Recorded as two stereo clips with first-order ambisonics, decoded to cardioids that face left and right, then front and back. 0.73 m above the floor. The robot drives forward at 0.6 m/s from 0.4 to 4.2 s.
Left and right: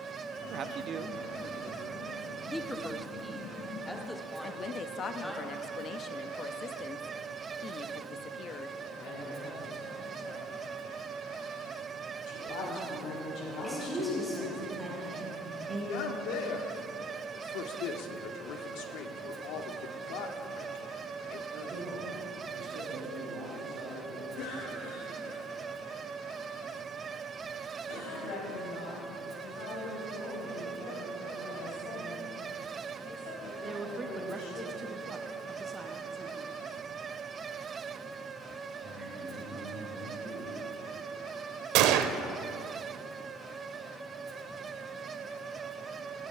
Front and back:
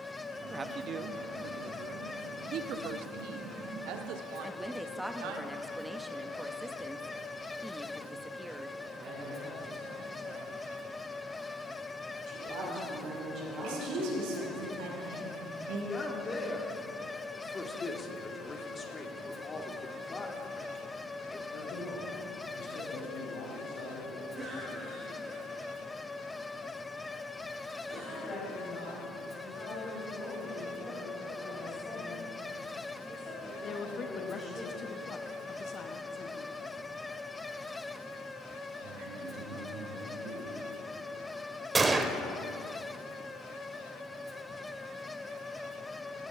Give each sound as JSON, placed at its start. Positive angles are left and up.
{"t": 0.5, "sound": "a man speaking", "azimuth_deg": -110, "distance_m": 0.5}
{"t": 2.5, "sound": "a woman speaking", "azimuth_deg": 175, "distance_m": 0.7}
{"t": 4.4, "sound": "a woman speaking", "azimuth_deg": 105, "distance_m": 0.7}
{"t": 9.0, "sound": "a man speaking", "azimuth_deg": 125, "distance_m": 6.5}
{"t": 12.3, "sound": "a woman speaking", "azimuth_deg": 130, "distance_m": 5.0}
{"t": 13.6, "sound": "a woman speaking", "azimuth_deg": -175, "distance_m": 5.0}
{"t": 15.9, "sound": "a man speaking", "azimuth_deg": 75, "distance_m": 1.6}
{"t": 21.5, "sound": "a man speaking", "azimuth_deg": -35, "distance_m": 5.5}
{"t": 24.4, "sound": "a cough", "azimuth_deg": 110, "distance_m": 6.0}
{"t": 28.0, "sound": "a woman speaking", "azimuth_deg": 70, "distance_m": 4.0}
{"t": 33.6, "sound": "a woman speaking", "azimuth_deg": -40, "distance_m": 0.8}
{"t": 38.8, "sound": "a man speaking", "azimuth_deg": -150, "distance_m": 6.5}
{"t": 41.8, "sound": "a gunshot", "azimuth_deg": -105, "distance_m": 0.7}